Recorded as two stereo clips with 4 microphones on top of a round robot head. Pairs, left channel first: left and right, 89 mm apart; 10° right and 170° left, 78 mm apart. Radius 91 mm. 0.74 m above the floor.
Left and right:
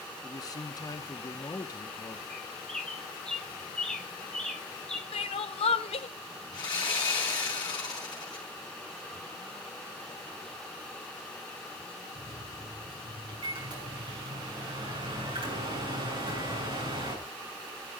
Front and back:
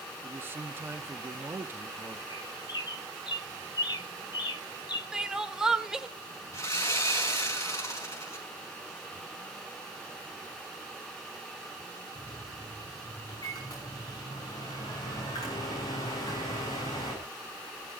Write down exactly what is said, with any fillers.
It is some time for Grimaud to recover. They don't love me.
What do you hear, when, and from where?
0.2 s a man speaking: 120° left, 1.5 m
2.3 s a bird: 10° left, 2.0 m
5.1 s crying: 90° left, 1.2 m
6.5 s sawing: 40° left, 6 m
12.2 s a microwave: 55° right, 6.5 m